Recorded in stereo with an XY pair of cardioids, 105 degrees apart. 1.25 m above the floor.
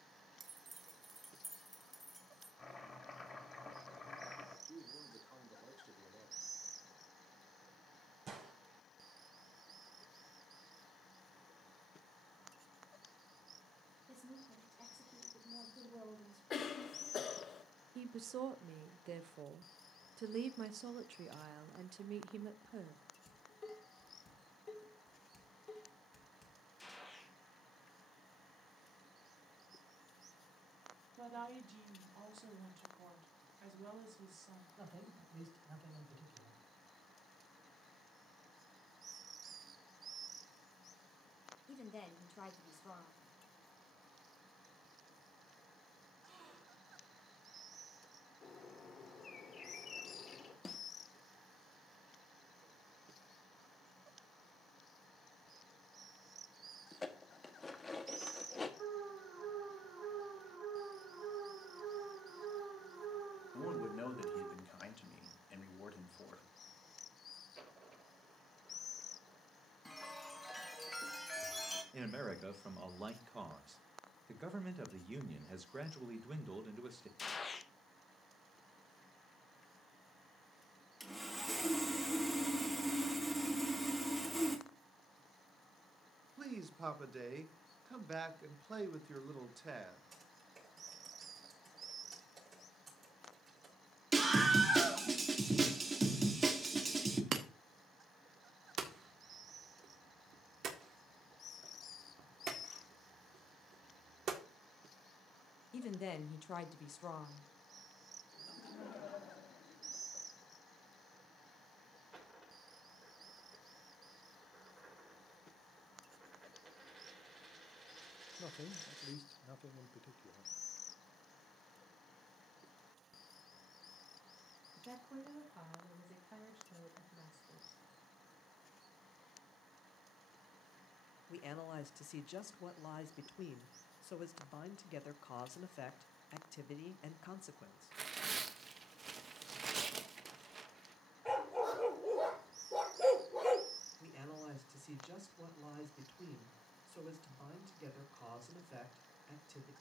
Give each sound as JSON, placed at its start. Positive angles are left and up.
{"t": 0.4, "sound": "keys jangling", "azimuth_deg": -60, "distance_m": 1.0}
{"t": 2.6, "sound": "chopping", "azimuth_deg": 25, "distance_m": 2.5}
{"t": 4.7, "sound": "a man speaking", "azimuth_deg": -30, "distance_m": 2.5}
{"t": 8.3, "sound": "a gunshot", "azimuth_deg": -55, "distance_m": 4.5}
{"t": 14.1, "sound": "a woman speaking", "azimuth_deg": -5, "distance_m": 2.5}
{"t": 16.5, "sound": "a cough", "azimuth_deg": 45, "distance_m": 0.9}
{"t": 17.9, "sound": "a woman speaking", "azimuth_deg": -65, "distance_m": 0.8}
{"t": 23.3, "sound": "dishes clattering", "azimuth_deg": 25, "distance_m": 2.5}
{"t": 26.8, "sound": "a gunshot", "azimuth_deg": 5, "distance_m": 1.6}
{"t": 31.2, "sound": "a woman speaking", "azimuth_deg": -70, "distance_m": 2.5}
{"t": 34.8, "sound": "a man speaking", "azimuth_deg": -35, "distance_m": 6.0}
{"t": 41.7, "sound": "a woman speaking", "azimuth_deg": 35, "distance_m": 1.8}
{"t": 46.2, "sound": "a gasp", "azimuth_deg": -35, "distance_m": 5.5}
{"t": 48.4, "sound": "a bird", "azimuth_deg": 45, "distance_m": 2.5}
{"t": 50.6, "sound": "a snare drum", "azimuth_deg": 15, "distance_m": 1.5}
{"t": 56.9, "sound": "dishes clattering", "azimuth_deg": 20, "distance_m": 1.4}
{"t": 58.8, "sound": "an alarm", "azimuth_deg": -65, "distance_m": 1.7}
{"t": 63.5, "sound": "a man speaking", "azimuth_deg": 40, "distance_m": 1.8}
{"t": 67.5, "sound": "a dropped coin", "azimuth_deg": -40, "distance_m": 6.0}
{"t": 69.8, "sound": "a chime", "azimuth_deg": 0, "distance_m": 2.0}
{"t": 71.9, "sound": "a man speaking", "azimuth_deg": -25, "distance_m": 1.3}
{"t": 77.2, "sound": "a gunshot", "azimuth_deg": 35, "distance_m": 1.0}
{"t": 81.0, "sound": "sawing", "azimuth_deg": -10, "distance_m": 2.0}
{"t": 86.4, "sound": "a man speaking", "azimuth_deg": -35, "distance_m": 1.1}
{"t": 90.1, "sound": "typing on a keyboard", "azimuth_deg": -35, "distance_m": 5.5}
{"t": 94.1, "sound": "a scream", "azimuth_deg": -30, "distance_m": 3.0}
{"t": 97.3, "sound": "breaking glass", "azimuth_deg": -65, "distance_m": 1.1}
{"t": 98.8, "sound": "hammering", "azimuth_deg": -65, "distance_m": 1.8}
{"t": 105.7, "sound": "a woman speaking", "azimuth_deg": 50, "distance_m": 1.2}
{"t": 108.3, "sound": "laughter", "azimuth_deg": 65, "distance_m": 2.5}
{"t": 112.1, "sound": "a dropped coin", "azimuth_deg": -30, "distance_m": 4.5}
{"t": 118.4, "sound": "a man speaking", "azimuth_deg": 40, "distance_m": 0.7}
{"t": 124.8, "sound": "a woman speaking", "azimuth_deg": -25, "distance_m": 1.6}
{"t": 131.3, "sound": "a man speaking", "azimuth_deg": 70, "distance_m": 0.7}
{"t": 137.9, "sound": "tearing paper", "azimuth_deg": -40, "distance_m": 0.9}
{"t": 141.2, "sound": "a dog barking", "azimuth_deg": 0, "distance_m": 2.0}
{"t": 144.0, "sound": "a man speaking", "azimuth_deg": -15, "distance_m": 3.5}